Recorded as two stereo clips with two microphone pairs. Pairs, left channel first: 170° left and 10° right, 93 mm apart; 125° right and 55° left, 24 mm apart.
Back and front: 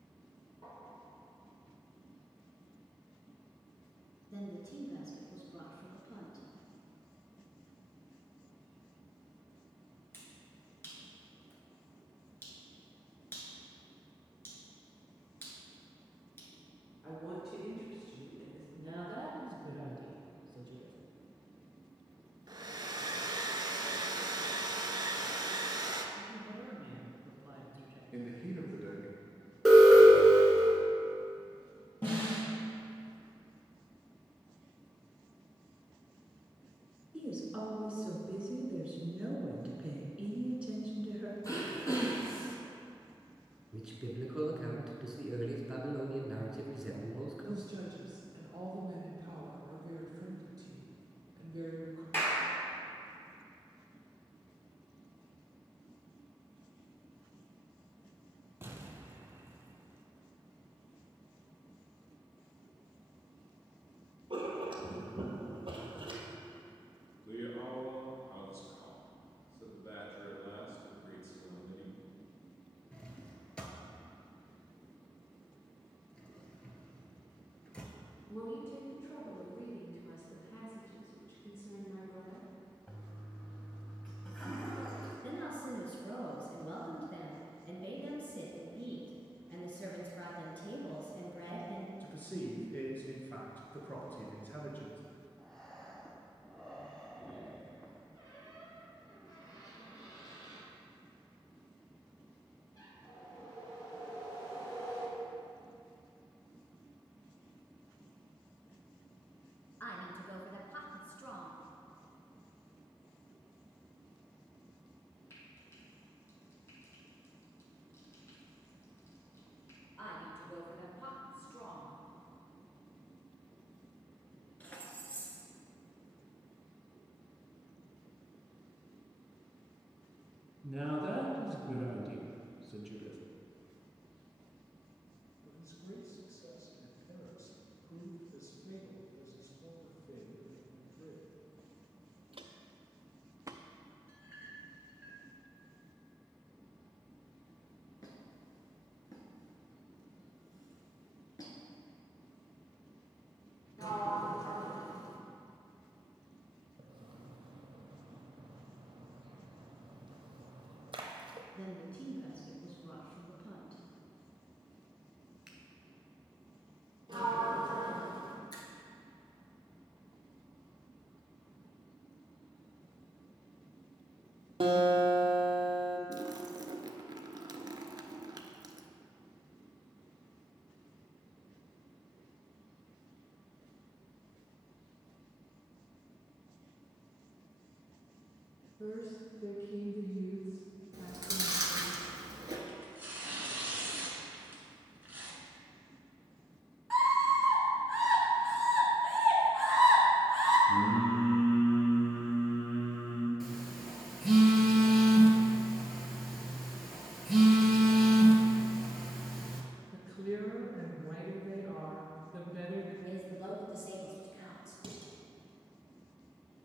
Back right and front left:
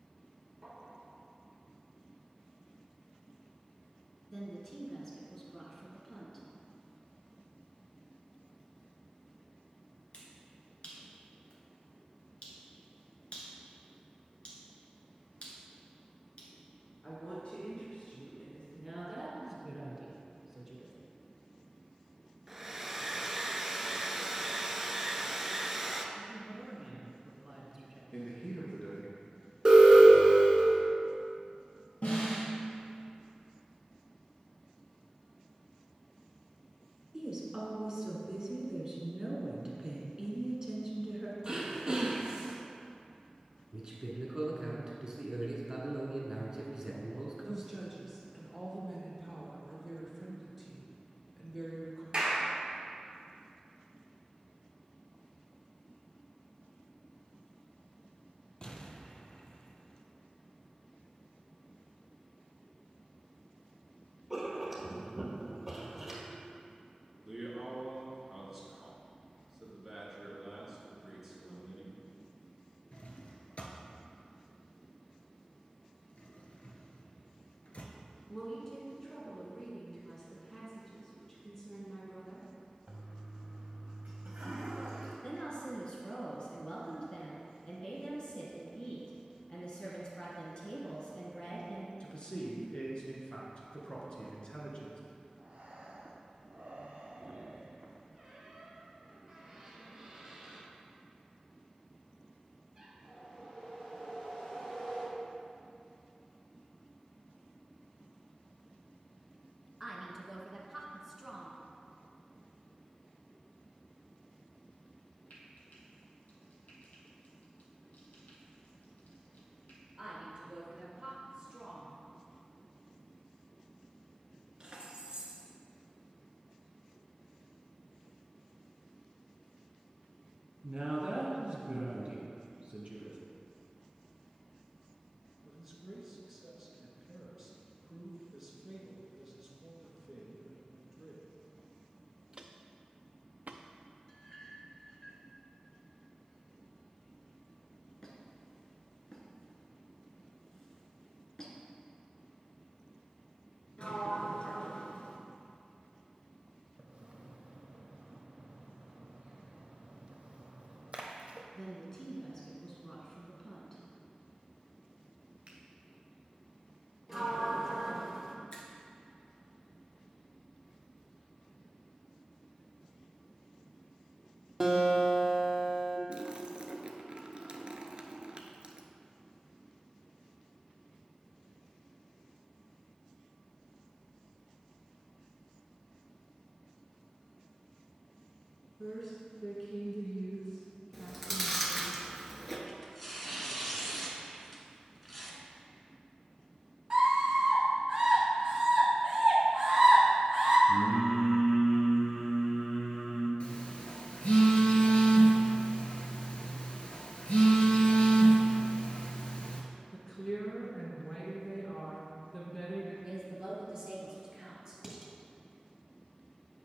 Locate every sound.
0.6 s tapping: 140° left, 1.6 m
4.3 s a woman speaking: 170° left, 2 m
10.1 s a finger snap: 135° right, 1.4 m
17.0 s a woman speaking: 100° right, 2.5 m
18.7 s a woman speaking: 25° right, 2 m
22.5 s a hair dryer: 20° right, 0.5 m
26.1 s a man speaking: straight ahead, 1.1 m
28.1 s a man speaking: 90° right, 1.6 m
29.6 s an alarm: 85° left, 1.6 m
32.0 s a snare drum: 120° right, 2.5 m
37.1 s a woman speaking: 50° left, 1.4 m
41.4 s throat clearing: 120° left, 1.0 m
43.7 s a man speaking: 65° left, 1.1 m
47.4 s a woman speaking: 25° right, 1.6 m
52.1 s a clap: 110° left, 1.7 m
58.6 s an explosion: 70° right, 0.5 m
64.3 s writing: 25° right, 1.4 m
67.2 s a man speaking: 140° left, 1.8 m
72.9 s a drawer: 110° right, 0.8 m
78.3 s a woman speaking: straight behind, 1.6 m
82.9 s a toilet flushing: 95° left, 1.7 m
85.2 s a woman speaking: 120° right, 1.9 m
92.0 s a man speaking: 130° right, 1.4 m
95.4 s breathing: 85° left, 1.0 m
98.1 s a squeak: 130° left, 2 m
103.0 s a whoosh: 160° right, 2.5 m
109.8 s a woman speaking: 140° left, 1.1 m
115.3 s frying: 125° right, 1.3 m
120.0 s a woman speaking: 110° left, 2.0 m
124.6 s keys jangling: 105° left, 1.0 m
130.6 s a woman speaking: 80° left, 1.8 m
135.4 s a man speaking: 135° left, 1.3 m
142.3 s footsteps: 15° right, 0.6 m; by 143.6 s 55° left, 0.6 m
144.1 s a clink: 65° right, 1.3 m
148.0 s a squeak: 175° right, 1.1 m
153.8 s a sliding door: 150° right, 0.7 m
156.8 s a splash: 15° left, 0.9 m
161.6 s a woman speaking: 140° right, 1.0 m
165.5 s a finger snap: 75° left, 1.2 m
167.1 s a sliding door: 25° right, 1.4 m
168.5 s a finger snap: 170° right, 1.3 m
174.6 s a guitar: 20° right, 0.9 m
176.1 s a splash: 15° left, 0.5 m
188.8 s a woman speaking: 165° left, 1.1 m
190.9 s chewing: 40° right, 1.0 m
192.7 s tearing paper: 50° right, 1.0 m
196.9 s a scream: 70° left, 1.3 m
200.7 s singing: 150° right, 1.7 m
203.4 s a phone buzzing: 100° right, 1.1 m
209.9 s a woman speaking: 90° right, 1.1 m
213.0 s a woman speaking: 115° left, 2 m
214.8 s dishes clattering: 20° right, 1.6 m